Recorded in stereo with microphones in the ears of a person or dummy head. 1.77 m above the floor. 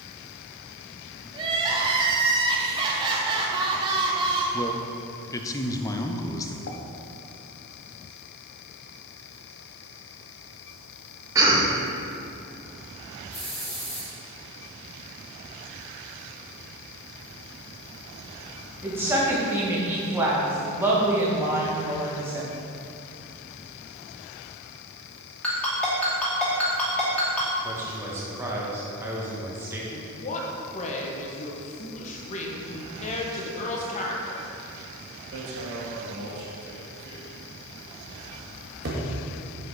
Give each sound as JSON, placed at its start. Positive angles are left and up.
{"t": 1.3, "sound": "crying", "side_deg": -25, "distance_m": 1.1}
{"t": 4.5, "sound": "a man speaking", "side_deg": 20, "distance_m": 0.6}
{"t": 6.7, "sound": "a pop", "side_deg": 55, "distance_m": 0.9}
{"t": 11.3, "sound": "a cough", "side_deg": -20, "distance_m": 1.5}
{"t": 13.3, "sound": "a hiss", "side_deg": 0, "distance_m": 2.0}
{"t": 18.8, "sound": "a woman speaking", "side_deg": -10, "distance_m": 1.8}
{"t": 25.4, "sound": "a ringtone", "side_deg": 5, "distance_m": 2.5}
{"t": 27.6, "sound": "a man speaking", "side_deg": -15, "distance_m": 1.4}
{"t": 29.9, "sound": "a woman speaking", "side_deg": 40, "distance_m": 1.5}
{"t": 35.3, "sound": "hammering", "side_deg": -55, "distance_m": 1.5}